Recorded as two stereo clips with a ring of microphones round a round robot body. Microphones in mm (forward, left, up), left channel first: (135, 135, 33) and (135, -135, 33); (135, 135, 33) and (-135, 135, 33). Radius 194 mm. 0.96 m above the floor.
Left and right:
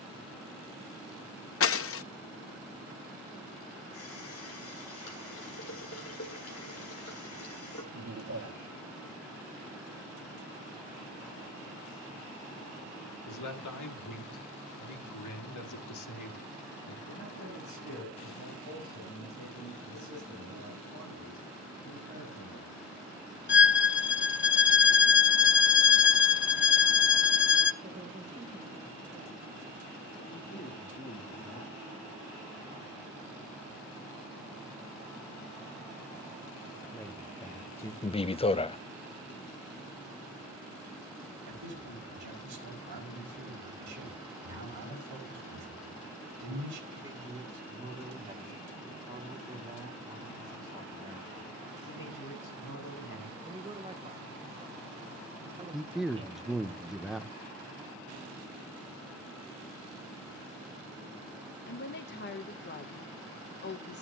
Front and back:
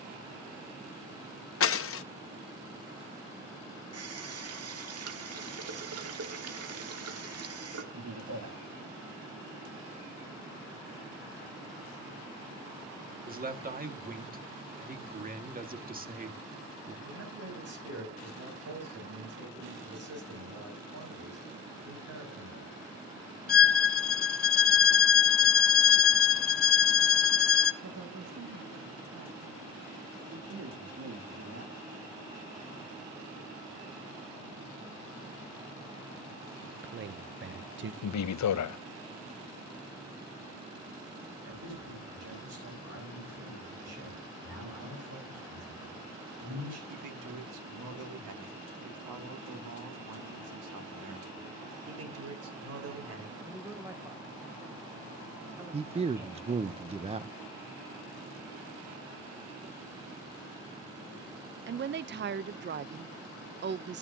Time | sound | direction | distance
1.6 | breaking glass | 45° left | 0.7 m
3.9 | a running tap | 150° left | 1.5 m
7.9 | a man speaking | 135° right | 1.4 m
13.3 | a man speaking | 120° left | 1.7 m
17.1 | a man speaking | 155° left | 7 m
23.5 | a violin | 40° left | 1.0 m
27.8 | a woman speaking | 160° right | 1.5 m
30.3 | a man speaking | 155° left | 2 m
36.6 | a man speaking | 165° left | 0.6 m
38.0 | a man speaking | 20° left | 0.6 m
41.5 | a man speaking | 130° right | 5 m
46.9 | a man speaking | 170° right | 1.9 m
51.9 | a man speaking | 150° left | 4.5 m
53.4 | a man speaking | 115° right | 0.9 m
55.7 | a man speaking | 175° right | 0.5 m
61.7 | a woman speaking | 135° left | 0.5 m